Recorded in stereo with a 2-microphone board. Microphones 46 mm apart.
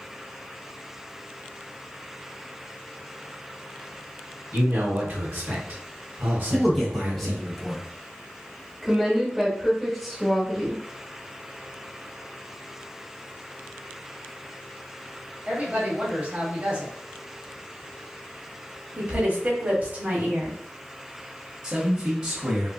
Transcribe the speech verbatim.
You know what to expect. Paul said we'll get there in the report. Commended by perfect suavity. Everybody wonders how he does it. He put his thick lips to my ear. Seven feet square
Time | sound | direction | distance
4.5 | a man speaking | 35° right (ahead or behind) | 1.1 m
6.5 | a man speaking | 5° left (ahead or behind) | 1.0 m
8.8 | a woman speaking | centre (ahead or behind) | 1.4 m
15.5 | a woman speaking | 30° right (ahead or behind) | 1.2 m
19.0 | a woman speaking | 35° right (ahead or behind) | 1.2 m
21.6 | a man speaking | 15° right (ahead or behind) | 1.1 m